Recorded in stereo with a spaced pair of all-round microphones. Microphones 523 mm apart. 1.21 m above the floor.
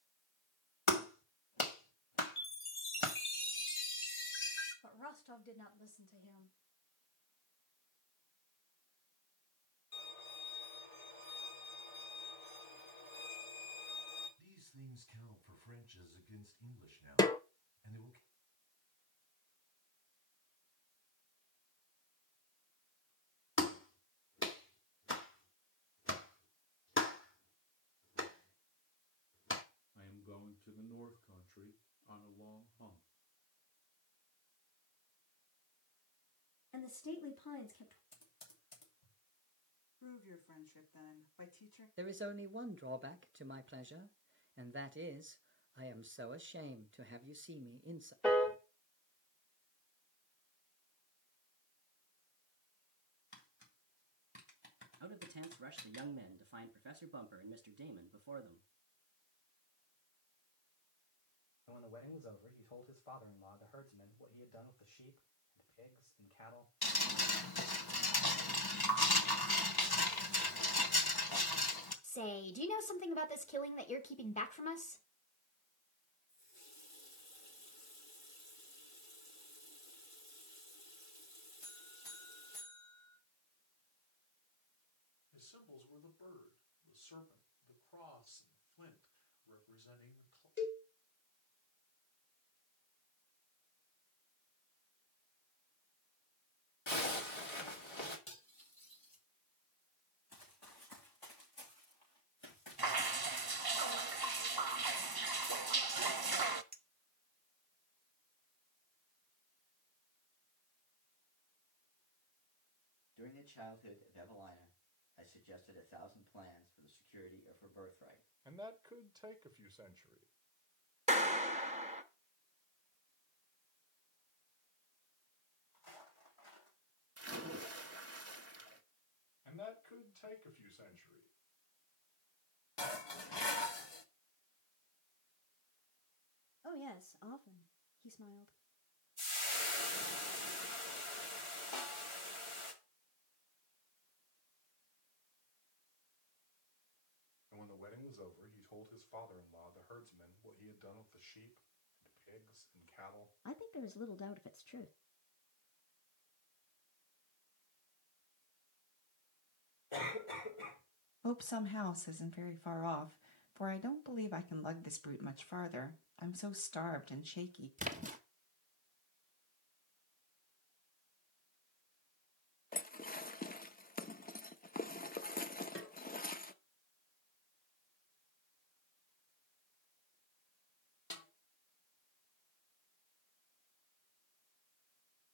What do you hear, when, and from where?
0.9 s a clap: 65° left (ahead or behind), 1.8 m
2.4 s a chime: 65° left (ahead or behind), 2.5 m
4.8 s a woman speaking: 65° left (ahead or behind), 2.5 m
9.9 s a violin: 85° left, 3.5 m
14.4 s a man speaking: 35° left (ahead or behind), 4 m
17.2 s a snare drum: 5° left (ahead or behind), 0.7 m
23.6 s a clap: 25° left (ahead or behind), 1.9 m
29.9 s a man speaking: 20° left (ahead or behind), 1.8 m
36.7 s a woman speaking: 40° left (ahead or behind), 2 m
38.1 s typing on a keyboard: 75° left (ahead or behind), 3 m
40.0 s a woman speaking: 40° left (ahead or behind), 2.5 m
42.0 s a man speaking: 20° right (ahead or behind), 0.9 m
48.2 s a piano: centre (ahead or behind), 1.4 m
53.3 s tapping: 20° left (ahead or behind), 3 m
55.0 s a man speaking: 50° right (ahead or behind), 1.2 m
61.7 s a man speaking: 80° left, 1.8 m
66.8 s dripping: 45° left (ahead or behind), 1.3 m
72.0 s a woman speaking: 15° left (ahead or behind), 1.7 m
76.3 s a running tap: 55° left (ahead or behind), 4.5 m
81.6 s a buzzer: 80° left, 3 m
85.3 s a man speaking: 60° left (ahead or behind), 3.5 m
90.6 s a cowbell: 20° left (ahead or behind), 2.5 m
96.9 s a zipper: 60° left (ahead or behind), 2 m
98.3 s cutlery clinking: 80° left, 4 m
100.3 s running footsteps: 50° left (ahead or behind), 4 m; by 103.4 s 65° left (ahead or behind), 5 m
102.8 s dripping: 45° right (ahead or behind), 0.6 m
106.7 s a clink: 20° right (ahead or behind), 0.8 m
113.2 s a man speaking: 65° left (ahead or behind), 2.5 m
118.5 s a man speaking: 10° right (ahead or behind), 1.3 m
121.1 s a clap: 15° right (ahead or behind), 1.0 m
125.7 s footsteps: 60° left (ahead or behind), 4 m
127.2 s a splash: 30° right (ahead or behind), 0.9 m
129.4 s a man speaking: 65° left (ahead or behind), 3.5 m
132.8 s dishes clattering: 50° left (ahead or behind), 1.0 m
136.6 s a woman speaking: 60° left (ahead or behind), 1.8 m
139.2 s frying: 65° left (ahead or behind), 1.9 m
141.7 s a snare drum: 65° left (ahead or behind), 1.4 m
147.5 s a man speaking: 90° left, 2.5 m
153.4 s a woman speaking: 35° left (ahead or behind), 0.6 m
159.9 s a cough: 70° left (ahead or behind), 5 m
161.2 s a woman speaking: 60° left (ahead or behind), 1.4 m
167.8 s a splash: 15° right (ahead or behind), 1.0 m
172.7 s dishes clattering: 20° left (ahead or behind), 0.5 m
175.8 s a snare drum: 25° left (ahead or behind), 0.9 m
181.1 s a snare drum: 30° left (ahead or behind), 1.6 m